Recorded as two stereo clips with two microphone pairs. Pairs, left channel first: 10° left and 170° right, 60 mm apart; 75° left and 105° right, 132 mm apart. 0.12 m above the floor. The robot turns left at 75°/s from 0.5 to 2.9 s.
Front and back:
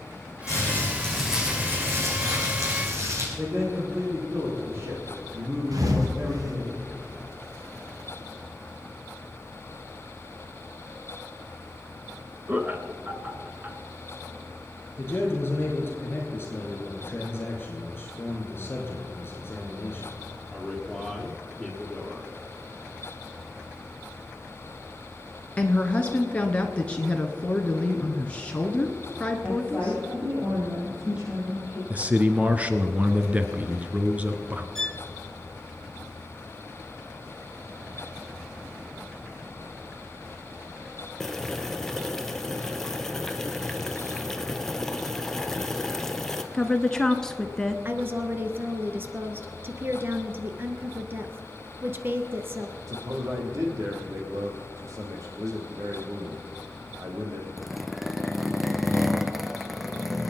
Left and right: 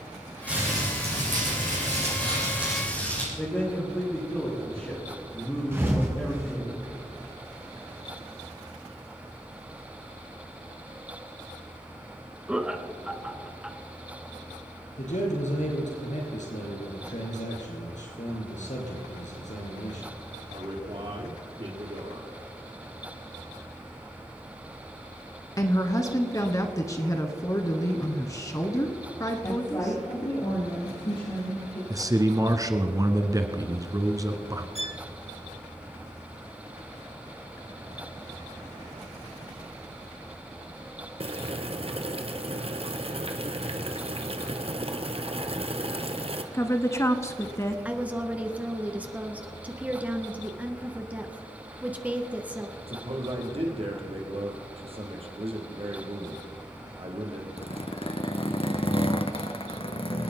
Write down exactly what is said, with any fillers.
They then completely pillaged the ship and moved almost everything in. The judge was unable to connect this letter with the transaction which formed the subject of this examination. A reply in the door. And her husband found out that she had a fleur-de-lis on her shoulder? Cried Porthos. The city marshal and one of the deputies rose up behind. Cover the troughs with it. I was already thoroughly disposed to peer down into the uncovered depth, which bathed itself. Suppose I did dare to make love to some exquisite very woman. I wouldn't have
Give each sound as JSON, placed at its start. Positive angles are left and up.
{"t": 0.5, "sound": "crumpling", "azimuth_deg": -25, "distance_m": 6.0}
{"t": 3.4, "sound": "a man speaking", "azimuth_deg": 150, "distance_m": 5.5}
{"t": 5.7, "sound": "a thud", "azimuth_deg": -175, "distance_m": 3.0}
{"t": 12.5, "sound": "laughter", "azimuth_deg": 180, "distance_m": 1.6}
{"t": 15.0, "sound": "a man speaking", "azimuth_deg": 60, "distance_m": 5.0}
{"t": 20.5, "sound": "a man speaking", "azimuth_deg": -75, "distance_m": 3.0}
{"t": 25.6, "sound": "a woman speaking", "azimuth_deg": 45, "distance_m": 1.3}
{"t": 29.4, "sound": "a woman speaking", "azimuth_deg": 125, "distance_m": 4.5}
{"t": 31.9, "sound": "a man speaking", "azimuth_deg": -130, "distance_m": 1.3}
{"t": 34.8, "sound": "a violin", "azimuth_deg": -70, "distance_m": 0.8}
{"t": 41.2, "sound": "boiling", "azimuth_deg": -70, "distance_m": 1.1}
{"t": 46.5, "sound": "a woman speaking", "azimuth_deg": 65, "distance_m": 1.1}
{"t": 47.9, "sound": "a woman speaking", "azimuth_deg": -175, "distance_m": 1.3}
{"t": 52.9, "sound": "a man speaking", "azimuth_deg": -145, "distance_m": 3.5}
{"t": 57.6, "sound": "a zipper", "azimuth_deg": 105, "distance_m": 0.7}